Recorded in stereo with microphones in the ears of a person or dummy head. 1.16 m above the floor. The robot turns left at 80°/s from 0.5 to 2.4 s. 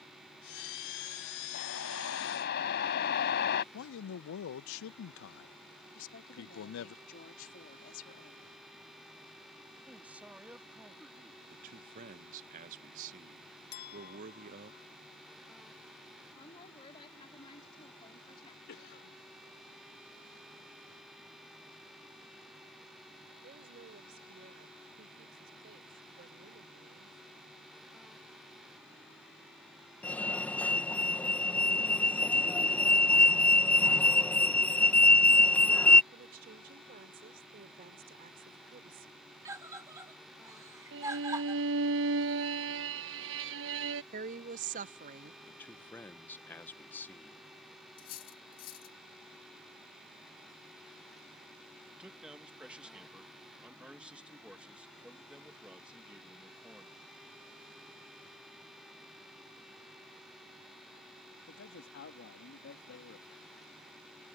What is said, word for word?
Why in the world shouldn't I? People never... George Ford as her own. Oh, sorry, I've bothered you. The two friends, as we see, were worthy of... Uh, on my word, I'd have a mind to telephone for time. There is no explaining who takes his place, but no one Harry was suffering. The two friends, as we see. Took down his precious hamper, unharnessed his two horses, covered them with rugs, and gave them their corn. Because it's outrunning, that's the river.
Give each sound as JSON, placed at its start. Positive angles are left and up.
{"t": 1.5, "sound": "a whoosh", "azimuth_deg": 130}
{"t": 3.7, "sound": "a man speaking", "side_deg": 75}
{"t": 6.0, "sound": "a woman speaking", "side_deg": 50}
{"t": 9.9, "sound": "a man speaking", "side_deg": -10}
{"t": 11.5, "sound": "a man speaking", "side_deg": -45}
{"t": 13.7, "sound": "a clink", "side_deg": 50}
{"t": 16.4, "sound": "a woman speaking", "side_deg": 25}
{"t": 18.7, "sound": "a cough", "side_deg": 50}
{"t": 23.4, "sound": "a woman speaking", "side_deg": -50}
{"t": 30.0, "sound": "a fire alarm", "side_deg": 5}
{"t": 36.1, "sound": "a woman speaking", "side_deg": -45}
{"t": 39.5, "sound": "a scream", "side_deg": -20}
{"t": 40.9, "sound": "a violin", "side_deg": -70}
{"t": 44.1, "sound": "a woman speaking", "side_deg": -35}
{"t": 45.5, "sound": "a man speaking", "side_deg": 10}
{"t": 48.0, "sound": "cutlery clinking", "side_deg": 45}
{"t": 51.9, "sound": "a man speaking", "side_deg": -5}
{"t": 61.5, "sound": "a man speaking", "side_deg": 60}